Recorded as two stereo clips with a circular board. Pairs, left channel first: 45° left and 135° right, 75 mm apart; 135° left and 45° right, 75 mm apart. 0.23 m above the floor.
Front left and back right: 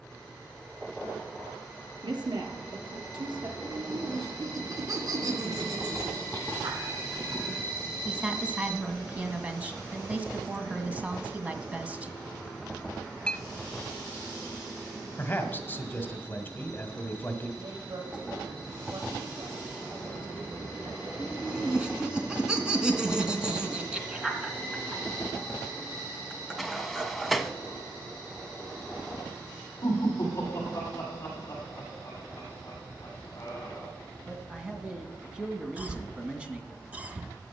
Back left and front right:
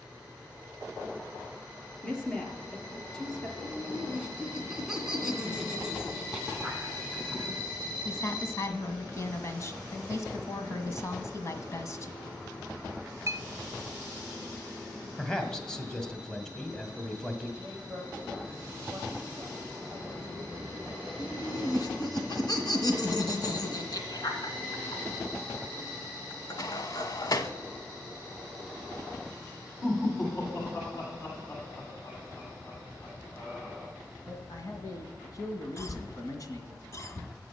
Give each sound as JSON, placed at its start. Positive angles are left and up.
{"t": 2.0, "sound": "a woman speaking", "azimuth_deg": -145, "distance_m": 3.5}
{"t": 3.6, "sound": "laughter", "azimuth_deg": -125, "distance_m": 2.0}
{"t": 8.1, "sound": "a woman speaking", "azimuth_deg": 160, "distance_m": 1.6}
{"t": 13.3, "sound": "a clink", "azimuth_deg": -25, "distance_m": 0.7}
{"t": 15.2, "sound": "a man speaking", "azimuth_deg": 65, "distance_m": 1.6}
{"t": 17.6, "sound": "a woman speaking", "azimuth_deg": -125, "distance_m": 7.0}
{"t": 21.2, "sound": "laughter", "azimuth_deg": 145, "distance_m": 2.5}
{"t": 26.6, "sound": "a sliding door", "azimuth_deg": 135, "distance_m": 0.6}
{"t": 29.8, "sound": "laughter", "azimuth_deg": 95, "distance_m": 8.0}
{"t": 34.3, "sound": "a man speaking", "azimuth_deg": 150, "distance_m": 1.9}
{"t": 35.8, "sound": "a cough", "azimuth_deg": 160, "distance_m": 1.5}